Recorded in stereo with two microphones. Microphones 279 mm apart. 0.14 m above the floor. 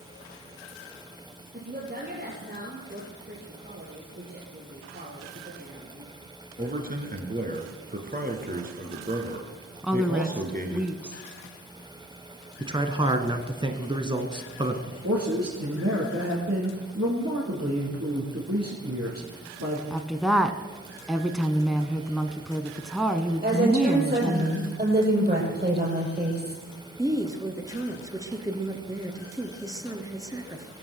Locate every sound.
1.5 s a woman speaking: 35° right (ahead or behind), 3 m
6.6 s a man speaking: 30° right (ahead or behind), 2.5 m
9.8 s a woman speaking: 5° right (ahead or behind), 1.1 m
12.6 s a man speaking: 15° right (ahead or behind), 1.5 m
14.9 s a man speaking: 65° right (ahead or behind), 5 m
19.9 s a woman speaking: centre (ahead or behind), 1.0 m
23.4 s a woman speaking: 35° right (ahead or behind), 5.5 m
27.0 s a woman speaking: 10° right (ahead or behind), 1.9 m